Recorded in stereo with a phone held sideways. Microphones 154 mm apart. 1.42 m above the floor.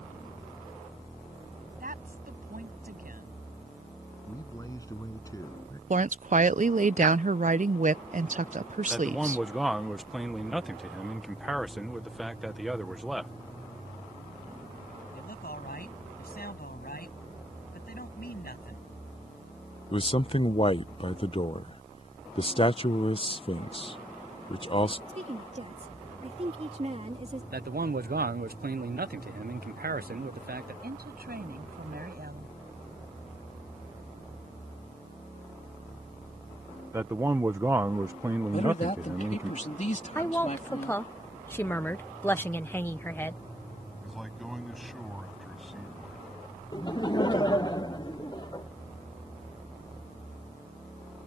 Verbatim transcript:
That's the point again. We blazed away too. Florence quietly laid down her riding whip and tucked up her that sleeves. The one was gone was plainly nothing to him in comparison with the fact that the other was left. They look all right, they sound all right, but they don't mean nothing. There was something white by the door, the statueless Sphinx, which also... Speaking of debts, I think each man is his... That the one was gone was plainly nothing to him in comparison with the fact that... Into training for Mary Ellen. That the one was gone was plainly Better nothing to him in comparison... These times, I won't, Papa, she murmured, blushing and hanging her head. It's like going ashore after a sea.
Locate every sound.
1.8 s a woman speaking: 65° right (ahead or behind)
4.3 s a man speaking: 25° left (ahead or behind)
5.9 s a woman speaking: 55° right (ahead or behind)
8.9 s a man speaking: centre (ahead or behind)
15.1 s a man speaking: 85° left
19.9 s a man speaking: 35° left (ahead or behind)
25.1 s a woman speaking: 45° right (ahead or behind)
27.5 s a man speaking: 80° right
30.8 s a woman speaking: 85° right
36.9 s a man speaking: 15° right (ahead or behind)
38.5 s a woman speaking: 50° left (ahead or behind)
40.1 s a woman speaking: 15° left (ahead or behind)
44.0 s a man speaking: centre (ahead or behind)
46.7 s laughter: 30° left (ahead or behind)